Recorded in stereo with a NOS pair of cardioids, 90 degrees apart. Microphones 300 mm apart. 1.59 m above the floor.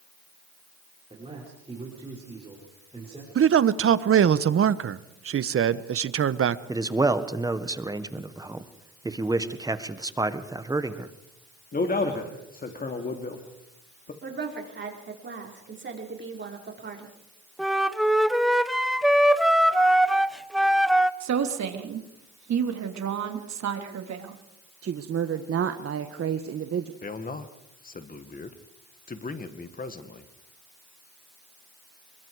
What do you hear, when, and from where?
1.1 s a man speaking: 20° right, 6 m
3.4 s a man speaking: 45° right, 1.1 m
6.7 s a man speaking: 10° right, 1.5 m
11.7 s a man speaking: 30° left, 3 m
14.2 s a woman speaking: 35° right, 5.5 m
17.6 s a flute: straight ahead, 1.0 m
21.2 s a woman speaking: 65° right, 3 m
24.8 s a woman speaking: 50° right, 1.4 m
27.0 s a man speaking: 30° left, 1.9 m